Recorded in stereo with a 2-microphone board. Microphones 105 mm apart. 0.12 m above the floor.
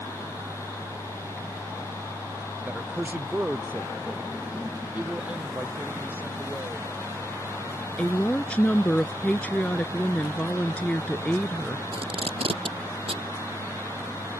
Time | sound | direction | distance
2.7 | a man speaking | 15° right (ahead or behind) | ?
8.0 | a woman speaking | 10° left (ahead or behind) | ?
11.9 | tape being pulled | 65° right (ahead or behind) | ?